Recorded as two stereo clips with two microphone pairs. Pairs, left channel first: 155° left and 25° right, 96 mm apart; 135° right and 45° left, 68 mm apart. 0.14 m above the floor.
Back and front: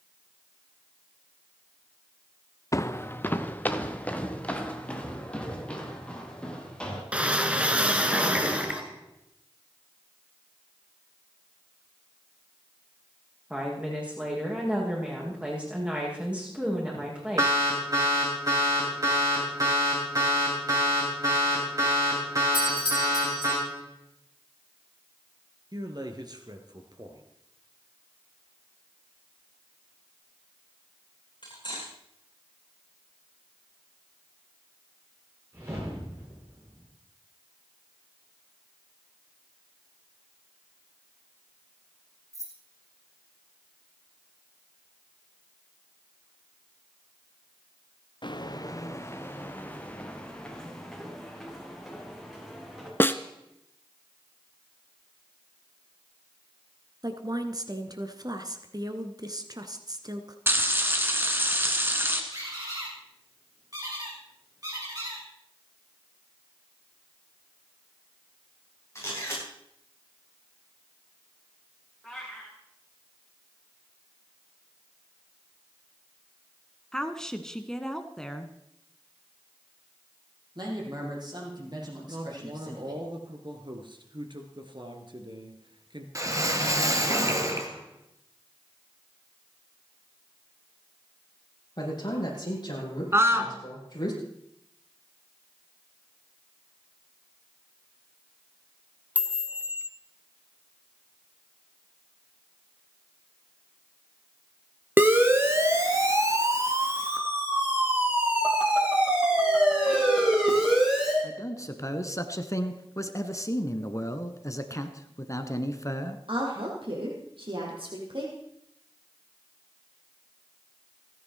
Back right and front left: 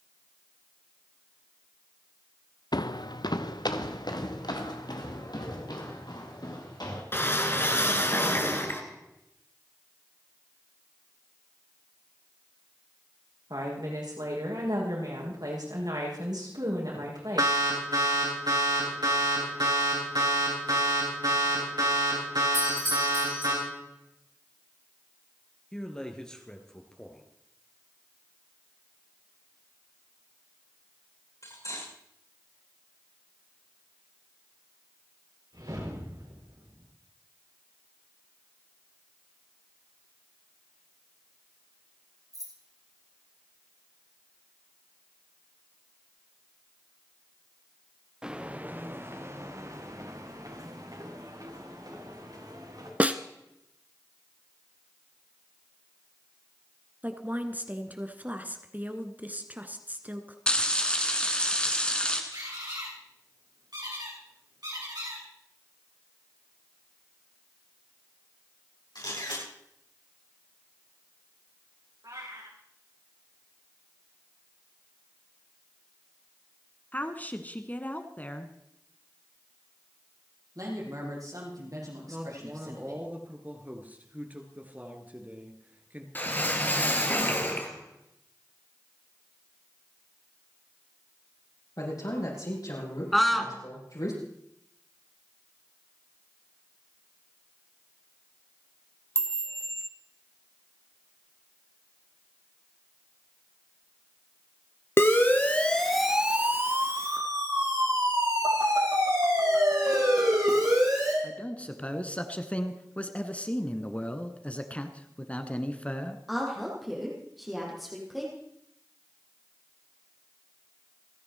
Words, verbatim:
Five minutes later, another man placed a knife and spoon at my plate. Here lay his fretful point. Like wine stained to a flask, the old distrust still cl- How should she get out there? Lanyard murmured some conventional expression of sympathy. Not one of all the purple host who took the flag today can... By the time that Saint John route ah. was Jerusalem... Suppose such a thing was ever seen in the world as a cat without any fur? I'll help you, she added sweetly.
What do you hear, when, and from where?
2.7 s footsteps: 150° right, 0.6 m; by 7.0 s 125° right, 4.5 m
7.1 s a whoosh: 100° right, 1.4 m
13.5 s a woman speaking: 55° left, 6.5 m
17.4 s an alarm: 30° left, 7.5 m
22.5 s a doorbell: 10° right, 5.5 m
25.7 s a man speaking: 55° right, 2 m
31.4 s cutlery clinking: 170° right, 8 m
35.5 s a whoosh: 35° left, 10 m
42.3 s keys jangling: 30° left, 2 m
48.2 s footsteps: 125° left, 1.5 m; by 52.9 s 65° left, 5.5 m
53.0 s a snare drum: 105° left, 0.7 m
57.0 s a woman speaking: 10° right, 1.4 m
60.5 s frying: 75° right, 1.7 m
62.3 s a squeak: 30° left, 5 m
69.0 s a camera shutter: 145° right, 8 m
72.0 s a cat meowing: 65° left, 4.5 m
76.9 s a woman speaking: 135° right, 1.2 m
80.5 s a man speaking: 15° left, 6 m
82.1 s a man speaking: 15° right, 2.5 m
86.2 s a whoosh: 75° right, 1.8 m
91.8 s a man speaking: 160° right, 6.5 m
93.1 s a scream: 50° right, 1.4 m
99.2 s a chime: 95° right, 0.7 m
105.0 s a siren: 90° right, 2.5 m; by 111.1 s 60° left, 7.5 m
111.2 s a man speaking: 170° left, 1.3 m
116.3 s a woman speaking: 45° right, 4.5 m